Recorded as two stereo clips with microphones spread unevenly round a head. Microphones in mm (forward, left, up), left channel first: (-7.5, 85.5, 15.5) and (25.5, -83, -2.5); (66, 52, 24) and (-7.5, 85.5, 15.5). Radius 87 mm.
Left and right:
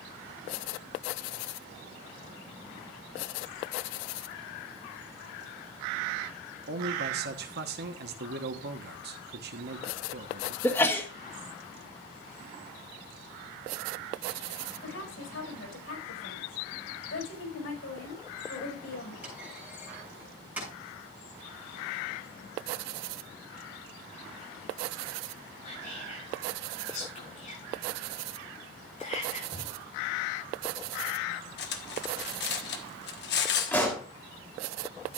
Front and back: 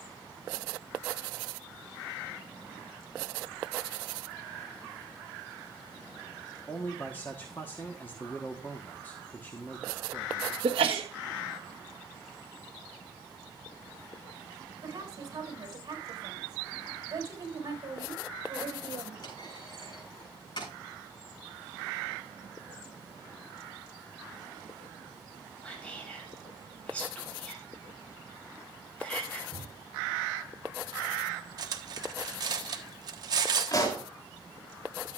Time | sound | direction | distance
6.7 | a man speaking | 100° right | 1.1 m
10.6 | a sneeze | straight behind | 1.3 m
14.8 | a woman speaking | 115° left | 4.5 m
19.2 | a clunk | straight ahead | 6.5 m
25.6 | whispering | 50° left | 8 m
29.5 | a drawer | 5° right | 5 m
31.6 | cutlery clinking | 120° left | 1.2 m
33.7 | a pop | 20° left | 3 m